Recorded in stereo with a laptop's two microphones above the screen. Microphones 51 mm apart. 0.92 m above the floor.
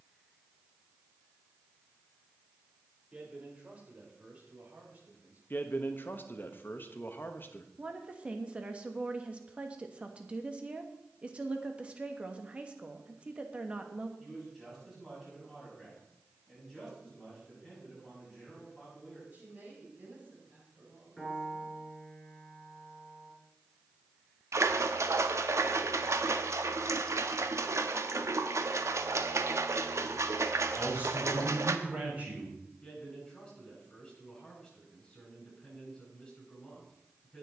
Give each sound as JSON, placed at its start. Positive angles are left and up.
{"t": 3.1, "sound": "a man speaking", "side_deg": -20, "distance_m": 3.5}
{"t": 5.5, "sound": "a man speaking", "side_deg": 45, "distance_m": 1.0}
{"t": 7.8, "sound": "a woman speaking", "side_deg": -25, "distance_m": 1.2}
{"t": 14.2, "sound": "a man speaking", "side_deg": -5, "distance_m": 6.5}
{"t": 19.3, "sound": "a woman speaking", "side_deg": -35, "distance_m": 7.0}
{"t": 21.2, "sound": "a piano", "side_deg": 15, "distance_m": 6.0}
{"t": 24.5, "sound": "a splash", "side_deg": -75, "distance_m": 0.9}
{"t": 30.8, "sound": "a man speaking", "side_deg": -30, "distance_m": 6.0}
{"t": 32.8, "sound": "a man speaking", "side_deg": 15, "distance_m": 8.0}